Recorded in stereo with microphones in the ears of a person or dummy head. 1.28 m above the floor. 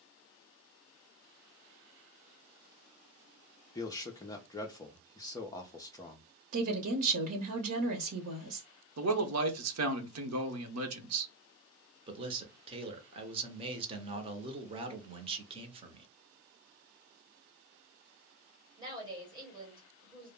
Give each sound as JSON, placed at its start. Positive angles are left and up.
{"t": 3.8, "sound": "a man speaking", "side_deg": 20, "distance_m": 0.6}
{"t": 6.5, "sound": "a woman speaking", "side_deg": -80, "distance_m": 0.8}
{"t": 9.0, "sound": "a man speaking", "side_deg": -80, "distance_m": 0.8}
{"t": 12.1, "sound": "a man speaking", "side_deg": -30, "distance_m": 0.6}
{"t": 18.8, "sound": "a woman speaking", "side_deg": -20, "distance_m": 1.4}